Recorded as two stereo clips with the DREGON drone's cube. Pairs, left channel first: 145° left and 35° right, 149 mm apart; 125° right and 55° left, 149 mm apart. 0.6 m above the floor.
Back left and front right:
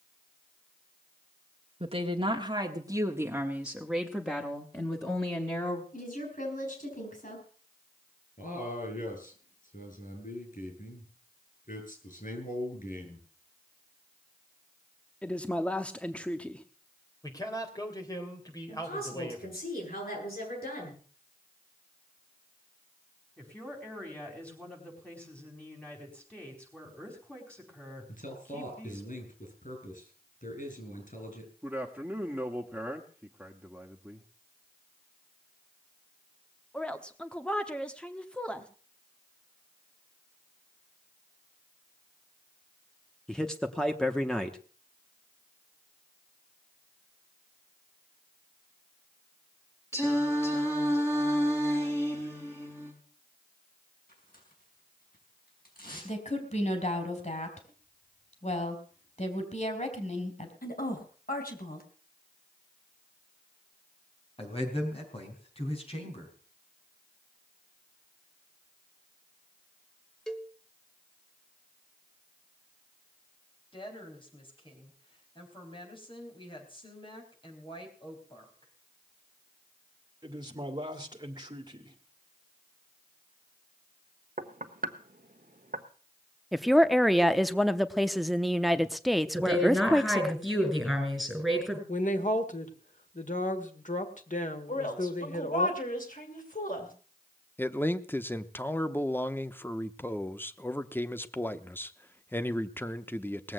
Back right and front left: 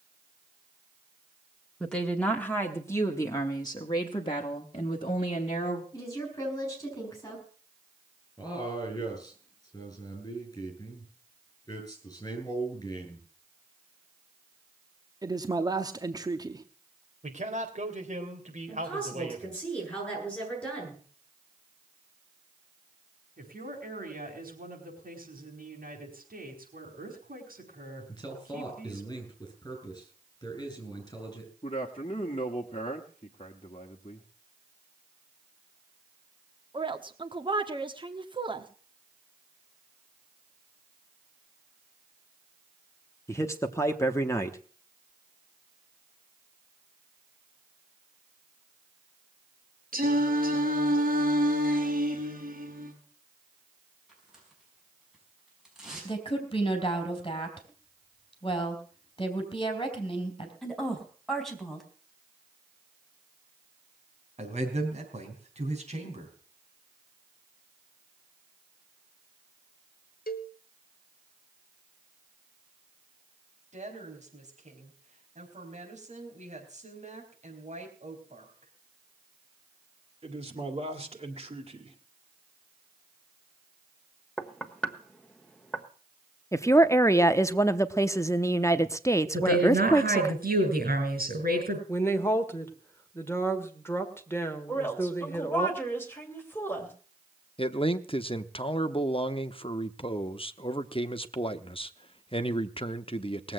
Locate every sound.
1.8 s a woman speaking: 40° right, 1.4 m; by 5.8 s 165° right, 1.7 m
5.9 s a woman speaking: 165° left, 7.5 m
8.4 s a man speaking: 170° left, 8.5 m
15.2 s a man speaking: 70° left, 0.7 m
17.2 s a man speaking: 80° left, 3 m
18.7 s a woman speaking: 155° left, 9.5 m
23.4 s a woman speaking: 65° left, 5 m
28.1 s a man speaking: 170° left, 7 m
31.6 s a man speaking: 110° right, 1.1 m
36.7 s a woman speaking: 65° left, 1.2 m
43.3 s a man speaking: 135° right, 0.9 m
49.9 s singing: 75° left, 6 m
54.1 s tearing paper: 140° left, 5.5 m
56.0 s a woman speaking: straight behind, 3.5 m
60.6 s a woman speaking: 145° left, 3.5 m
64.4 s a man speaking: 95° left, 4 m
70.3 s a cowbell: 130° right, 1.2 m
73.7 s a woman speaking: 90° left, 4.5 m
80.2 s a man speaking: 20° left, 1.9 m
84.4 s knocking: 40° right, 1.2 m
86.5 s a woman speaking: 125° right, 0.6 m
89.3 s a woman speaking: 55° left, 6 m
91.9 s a woman speaking: 165° left, 1.6 m
94.7 s a woman speaking: 160° left, 3 m
97.6 s a man speaking: 145° right, 0.7 m